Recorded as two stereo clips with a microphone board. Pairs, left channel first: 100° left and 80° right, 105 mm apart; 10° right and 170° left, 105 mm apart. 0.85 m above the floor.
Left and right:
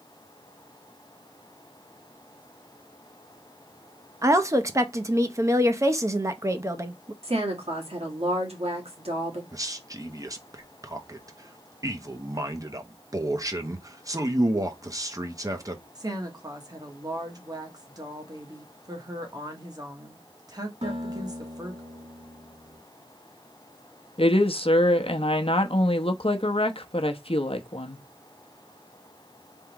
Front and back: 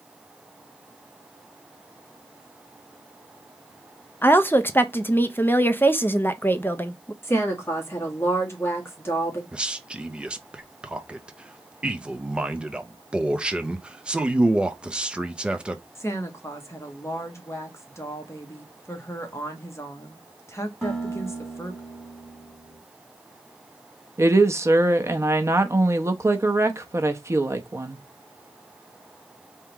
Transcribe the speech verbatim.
I also expected to meet familiar faces in that great building. Santa Claus had a large wax doll, but... Mischievous pickpocket, evil-minded abortion, so you walk the streets after... Santa Claus had a large wax doll baby for her on his arm, tucked up against the fur... It is, sir, and I not only look like a wreck, but I feel like one.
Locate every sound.
4.2 s a woman speaking: 65° right, 0.6 m
7.2 s a woman speaking: 75° right, 1.7 m
9.5 s a man speaking: 115° right, 0.7 m
15.9 s a woman speaking: 60° right, 1.1 m
20.8 s a guitar: 95° right, 2 m
24.2 s a woman speaking: 110° left, 0.7 m